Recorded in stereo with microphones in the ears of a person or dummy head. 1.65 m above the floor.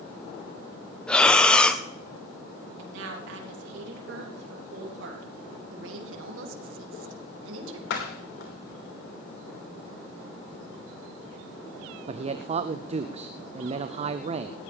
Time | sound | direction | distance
1.1 | breathing | 10° left (ahead or behind) | 1.0 m
2.8 | a woman speaking | 70° right (ahead or behind) | 3.5 m
5.7 | a woman speaking | 80° right | 2.5 m
7.9 | a door slam | 75° left (ahead or behind) | 3.5 m
12.1 | a man speaking | 40° right (ahead or behind) | 0.5 m